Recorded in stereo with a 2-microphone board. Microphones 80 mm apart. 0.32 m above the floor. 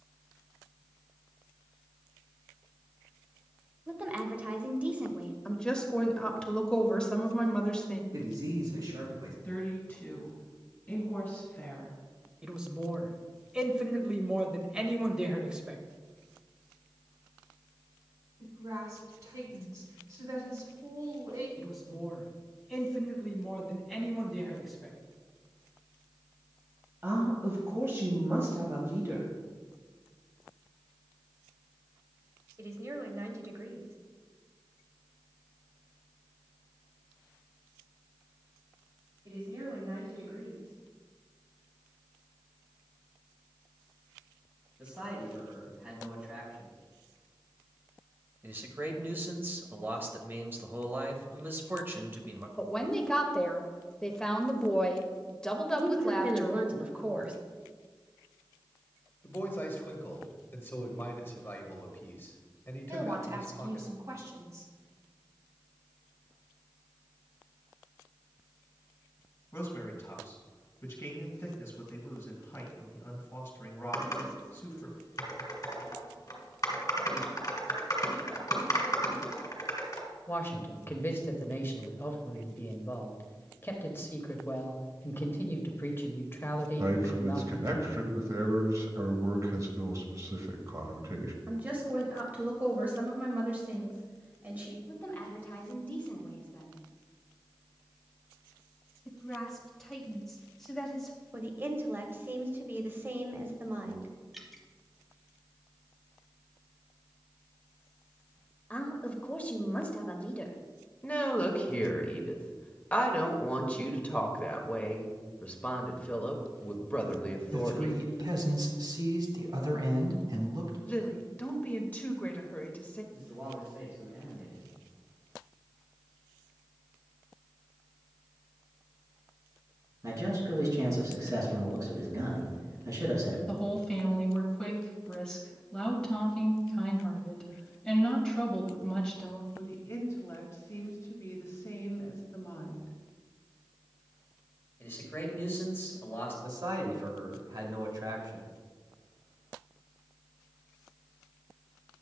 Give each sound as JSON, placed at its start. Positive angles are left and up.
{"t": 3.9, "sound": "a woman speaking", "side_deg": -15, "distance_m": 0.9}
{"t": 5.5, "sound": "a woman speaking", "side_deg": 10, "distance_m": 0.9}
{"t": 8.1, "sound": "a man speaking", "side_deg": -55, "distance_m": 3.5}
{"t": 9.4, "sound": "a woman speaking", "side_deg": 20, "distance_m": 3.5}
{"t": 12.4, "sound": "a man speaking", "side_deg": -10, "distance_m": 1.0}
{"t": 18.4, "sound": "a woman speaking", "side_deg": -50, "distance_m": 1.7}
{"t": 21.6, "sound": "a man speaking", "side_deg": 0, "distance_m": 2.5}
{"t": 27.0, "sound": "a woman speaking", "side_deg": -30, "distance_m": 1.3}
{"t": 32.6, "sound": "a woman speaking", "side_deg": -40, "distance_m": 1.2}
{"t": 39.2, "sound": "a woman speaking", "side_deg": -60, "distance_m": 2.0}
{"t": 44.8, "sound": "a man speaking", "side_deg": -15, "distance_m": 3.0}
{"t": 48.4, "sound": "a man speaking", "side_deg": -25, "distance_m": 1.0}
{"t": 52.6, "sound": "a woman speaking", "side_deg": 10, "distance_m": 0.8}
{"t": 55.8, "sound": "a woman speaking", "side_deg": -15, "distance_m": 1.0}
{"t": 59.2, "sound": "a man speaking", "side_deg": 30, "distance_m": 1.3}
{"t": 62.9, "sound": "a woman speaking", "side_deg": -40, "distance_m": 1.8}
{"t": 69.5, "sound": "a man speaking", "side_deg": 35, "distance_m": 2.5}
{"t": 73.9, "sound": "typing on a keyboard", "side_deg": 45, "distance_m": 1.8}
{"t": 80.3, "sound": "a man speaking", "side_deg": 30, "distance_m": 0.9}
{"t": 86.8, "sound": "a man speaking", "side_deg": -40, "distance_m": 1.2}
{"t": 91.5, "sound": "a woman speaking", "side_deg": -20, "distance_m": 1.6}
{"t": 94.9, "sound": "a woman speaking", "side_deg": 25, "distance_m": 1.2}
{"t": 99.0, "sound": "a woman speaking", "side_deg": 5, "distance_m": 2.0}
{"t": 101.3, "sound": "a woman speaking", "side_deg": -25, "distance_m": 1.0}
{"t": 104.3, "sound": "dripping", "side_deg": 0, "distance_m": 0.9}
{"t": 108.7, "sound": "a woman speaking", "side_deg": 20, "distance_m": 0.9}
{"t": 111.0, "sound": "a woman speaking", "side_deg": 20, "distance_m": 1.0}
{"t": 117.5, "sound": "a man speaking", "side_deg": -60, "distance_m": 1.9}
{"t": 120.9, "sound": "a woman speaking", "side_deg": 20, "distance_m": 0.9}
{"t": 123.1, "sound": "a man speaking", "side_deg": -25, "distance_m": 1.8}
{"t": 130.0, "sound": "a man speaking", "side_deg": -45, "distance_m": 3.5}
{"t": 133.5, "sound": "a woman speaking", "side_deg": 10, "distance_m": 2.0}
{"t": 139.6, "sound": "a woman speaking", "side_deg": 35, "distance_m": 1.6}
{"t": 144.8, "sound": "a man speaking", "side_deg": 30, "distance_m": 1.7}
{"t": 146.4, "sound": "a man speaking", "side_deg": -55, "distance_m": 1.5}